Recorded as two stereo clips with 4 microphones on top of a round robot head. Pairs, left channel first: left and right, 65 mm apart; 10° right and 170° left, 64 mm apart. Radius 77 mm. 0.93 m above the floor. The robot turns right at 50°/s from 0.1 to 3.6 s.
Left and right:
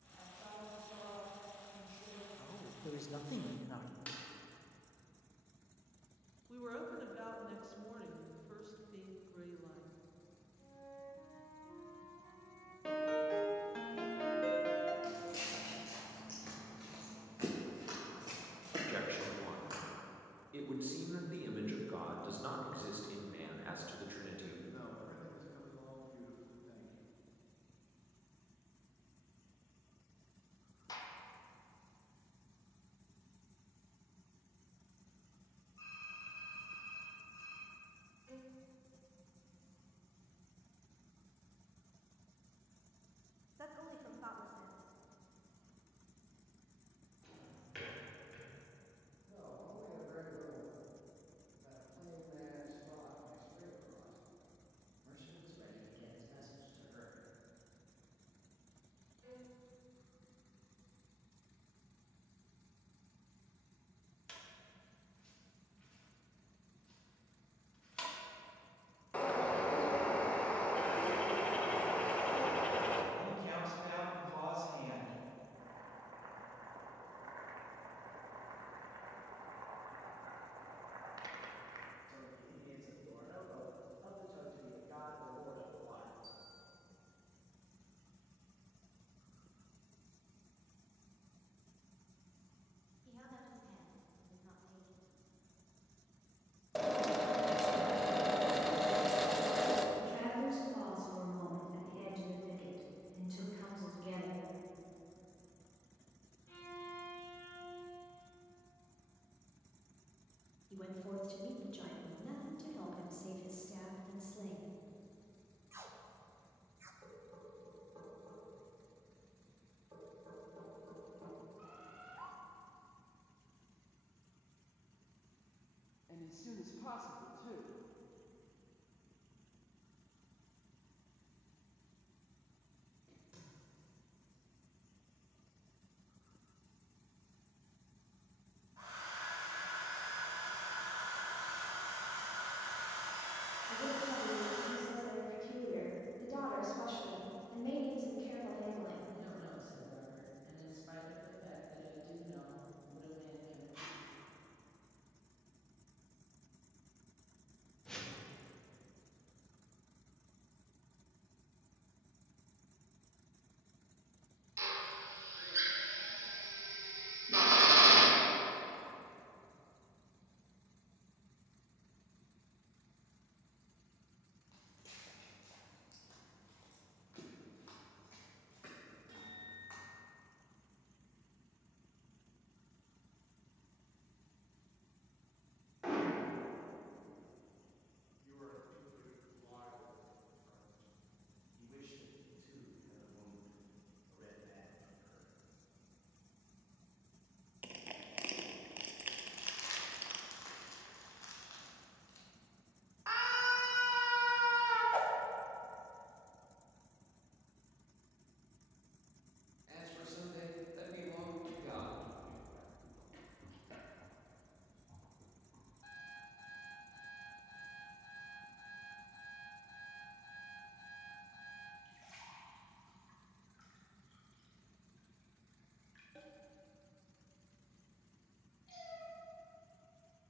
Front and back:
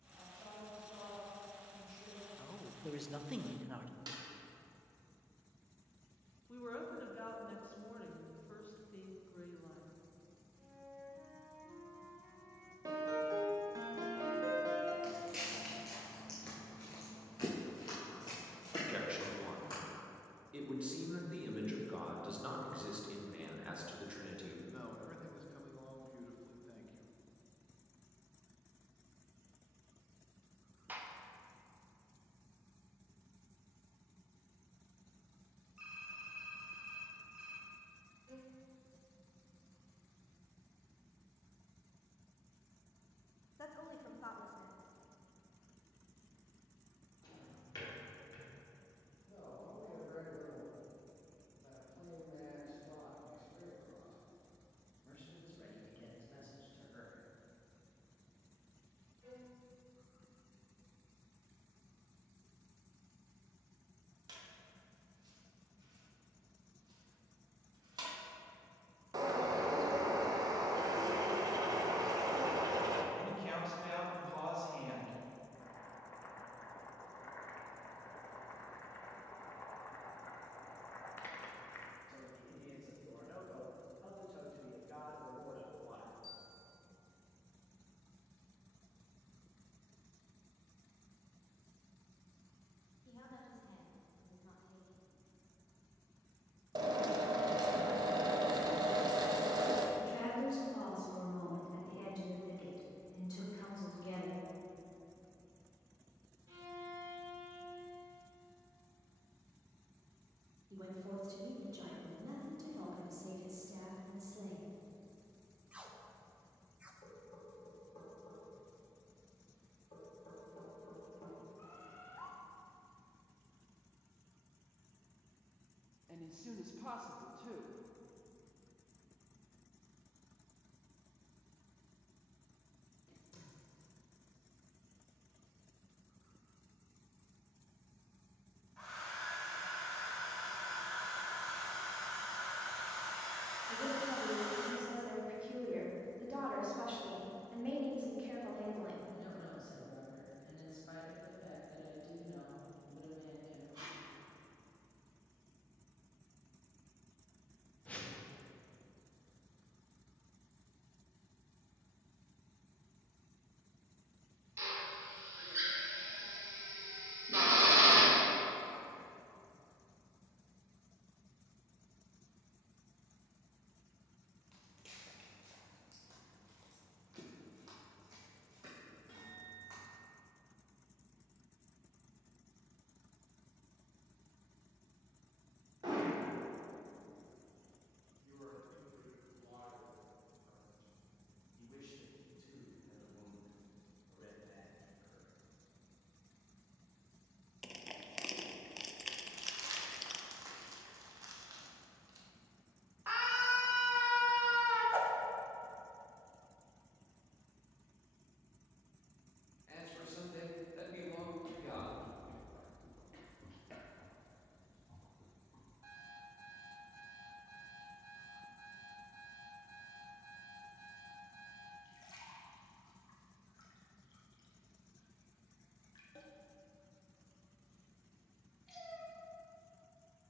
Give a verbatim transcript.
Oh, there is nothing in our enclosure. We were up and about next morning in the first faint gray light. Objection one. It would seem that the image of God does not exist in man as to the Trinity. No, everything is coming along beautifully. Thank you. That's only from thoughtlessness. No, only a very little. That a plain man's thought may stray across. Mercer was ready to get his message to her. Then he counts it out in Claw's hand. Toki is a four no-go. Held the toad to be a god or lord of the wilds. He held out his hand and did not take it. The travelers paused for a moment at the edge of the thicket and took counsel together. He went forth to meet the giant with nothing to help him save his staff and sling. And as soon as possible, too. The woodcutters use leather peculiar, the daughter especially, and may need some careful handling. No knows, however, and in spite of the fact that I do know what a man can achieve. You are a quick-witted liar, Herbert. He wished that he, too, had a wound, a red badge for courage. As for Sunday, that belonged to God.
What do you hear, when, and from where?
0.2 s a woman speaking: 15° right, 2 m; by 2.3 s 90° left, 2 m
2.4 s a man speaking: 50° left, 0.5 m; by 3.9 s 110° left, 0.5 m
4.1 s a snare drum: 160° left, 0.8 m
6.5 s a woman speaking: 5° right, 0.7 m
10.6 s a flute: 105° left, 0.7 m
12.8 s a piano: 170° left, 0.9 m
15.0 s footsteps: 100° left, 1.2 m; by 19.7 s 55° right, 1.9 m
18.7 s a man speaking: 130° right, 1.0 m
24.7 s a man speaking: 70° left, 0.8 m
30.9 s a gunshot: 110° left, 0.6 m
35.8 s typing on a keyboard: 100° left, 1.5 m
38.3 s a violin: 150° right, 0.7 m
43.6 s a woman speaking: 45° right, 0.6 m
47.2 s a drawer: straight ahead, 1.5 m
49.2 s a man speaking: 35° right, 2 m
55.0 s a man speaking: 70° right, 1.5 m
59.2 s a violin: 130° right, 1.2 m
64.3 s a squeak: 165° left, 1.1 m
69.1 s a bird: 160° left, 0.6 m
73.1 s a man speaking: 95° right, 1.5 m
75.5 s boiling: 70° right, 0.6 m
82.1 s a man speaking: 100° right, 1.4 m
86.2 s a bell: 5° left, 1.3 m
93.0 s a woman speaking: 5° right, 1.3 m
96.8 s a drill: straight behind, 0.5 m
100.0 s a woman speaking: 5° left, 1.8 m
106.5 s a violin: 140° left, 1.4 m
110.7 s a woman speaking: 165° left, 1.6 m
115.7 s tape being pulled: 125° right, 0.6 m
117.0 s knocking: 40° right, 1.3 m
121.6 s a bird: 30° right, 0.8 m
126.1 s a woman speaking: 100° left, 0.5 m
133.1 s a crack: 15° right, 1.4 m
138.8 s a hair dryer: 90° right, 0.7 m
143.7 s a woman speaking: 100° left, 1.6 m
149.1 s a woman speaking: 25° right, 2.0 m
153.7 s tape being pulled: 170° right, 2 m
157.8 s a whoosh: 25° left, 0.9 m
164.6 s a drill: 135° right, 0.7 m
174.5 s footsteps: 70° left, 1.0 m; by 179.8 s 155° left, 3 m
179.1 s a guitar: 80° right, 1.8 m
185.8 s hammering: 170° right, 1.8 m
188.2 s a man speaking: 160° left, 2 m
191.6 s a man speaking: 30° right, 2 m
197.6 s crushing: 100° right, 0.5 m
199.3 s crumpling: 135° left, 0.8 m
203.1 s a scream: 130° right, 1.9 m
204.9 s a whoosh: 145° left, 0.8 m
209.7 s a man speaking: 65° right, 1.4 m
211.2 s running footsteps: 150° right, 1.8 m; by 215.7 s 10° right, 1.3 m
215.8 s an alarm clock: 130° left, 1.2 m
221.8 s a splash: straight ahead, 0.8 m
228.7 s a cat meowing: 85° left, 1.4 m